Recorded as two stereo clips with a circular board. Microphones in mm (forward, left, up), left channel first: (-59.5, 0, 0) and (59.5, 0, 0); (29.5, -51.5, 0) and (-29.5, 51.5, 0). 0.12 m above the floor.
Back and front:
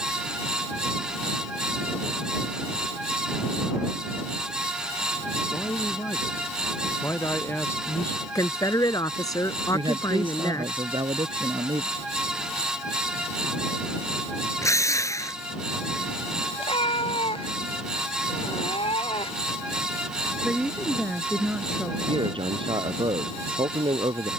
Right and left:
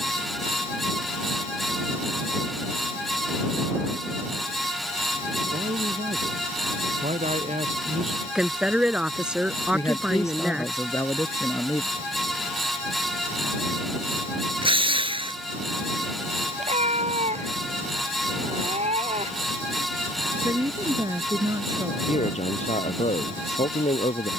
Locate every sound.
5.5 s a man speaking: 120° left; by 8.2 s 105° left
8.3 s a woman speaking: 165° right
9.7 s a man speaking: 5° right
14.6 s a drill: 125° left
16.6 s a cat meowing: 145° left
20.4 s a woman speaking: 80° left
22.1 s a man speaking: 40° right